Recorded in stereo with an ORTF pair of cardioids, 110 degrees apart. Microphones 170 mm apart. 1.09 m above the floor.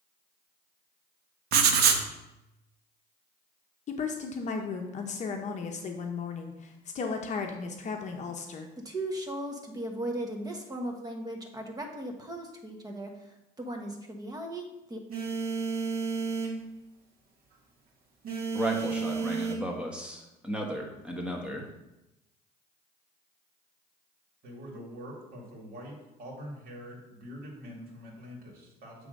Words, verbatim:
He burst into my room unceremoniously one morning, still attired in his traveling ulster. The two shoals to be avoided in this form of language are directly opposed to each other. The one is triviality, the A rifle shot rang out above us. Another and another. They were the work of the white, auburn haired, bearded men from Atlantis, thousands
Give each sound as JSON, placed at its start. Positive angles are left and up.
{"t": 1.5, "sound": "writing", "azimuth_deg": -70, "distance_m": 0.9}
{"t": 3.9, "sound": "a woman speaking", "azimuth_deg": 45, "distance_m": 0.8}
{"t": 8.8, "sound": "a woman speaking", "azimuth_deg": -20, "distance_m": 1.2}
{"t": 15.1, "sound": "a phone buzzing", "azimuth_deg": -65, "distance_m": 1.6}
{"t": 18.6, "sound": "a man speaking", "azimuth_deg": -5, "distance_m": 1.4}
{"t": 24.4, "sound": "a man speaking", "azimuth_deg": -65, "distance_m": 2.0}